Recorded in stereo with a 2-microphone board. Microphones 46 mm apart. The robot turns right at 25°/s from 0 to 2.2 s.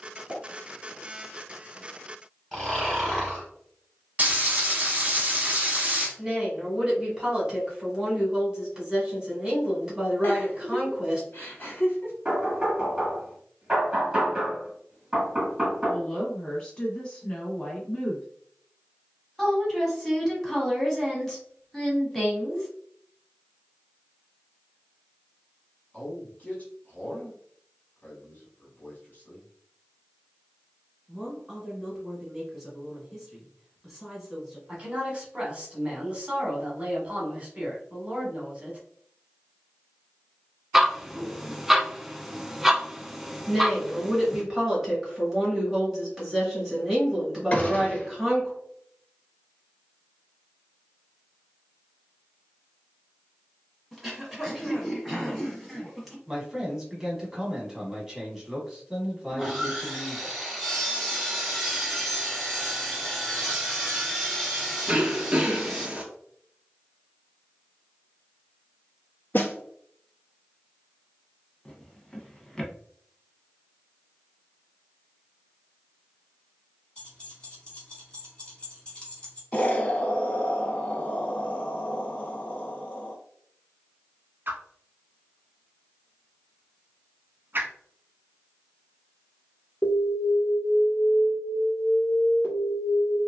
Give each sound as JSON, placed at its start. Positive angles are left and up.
{"t": 0.3, "sound": "a pop", "side_deg": -45, "distance_m": 1.6}
{"t": 2.5, "sound": "snoring", "side_deg": 5, "distance_m": 1.9}
{"t": 4.2, "sound": "frying", "side_deg": -30, "distance_m": 1.0}
{"t": 6.2, "sound": "a woman speaking", "side_deg": -20, "distance_m": 1.5}
{"t": 10.2, "sound": "a giggle", "side_deg": 50, "distance_m": 1.0}
{"t": 12.2, "sound": "knocking", "side_deg": -20, "distance_m": 1.4}
{"t": 15.9, "sound": "a woman speaking", "side_deg": 20, "distance_m": 1.1}
{"t": 19.4, "sound": "a woman speaking", "side_deg": 5, "distance_m": 1.2}
{"t": 25.9, "sound": "a man speaking", "side_deg": 40, "distance_m": 1.7}
{"t": 31.1, "sound": "a woman speaking", "side_deg": 0, "distance_m": 1.4}
{"t": 34.7, "sound": "a man speaking", "side_deg": -30, "distance_m": 1.3}
{"t": 40.7, "sound": "ticking", "side_deg": -5, "distance_m": 0.5}
{"t": 43.5, "sound": "a woman speaking", "side_deg": 0, "distance_m": 1.6}
{"t": 47.5, "sound": "a gunshot", "side_deg": 30, "distance_m": 1.1}
{"t": 53.9, "sound": "throat clearing", "side_deg": 0, "distance_m": 1.0}
{"t": 56.3, "sound": "a man speaking", "side_deg": -10, "distance_m": 1.2}
{"t": 59.3, "sound": "sawing", "side_deg": 0, "distance_m": 1.0}
{"t": 64.9, "sound": "throat clearing", "side_deg": -25, "distance_m": 0.7}
{"t": 69.3, "sound": "a snare drum", "side_deg": 45, "distance_m": 0.6}
{"t": 71.7, "sound": "a drawer", "side_deg": 15, "distance_m": 0.6}
{"t": 77.0, "sound": "keys jangling", "side_deg": 25, "distance_m": 1.2}
{"t": 79.5, "sound": "an explosion", "side_deg": 35, "distance_m": 0.6}
{"t": 84.5, "sound": "a whoosh", "side_deg": -55, "distance_m": 0.5}
{"t": 89.8, "sound": "an alarm", "side_deg": 55, "distance_m": 1.2}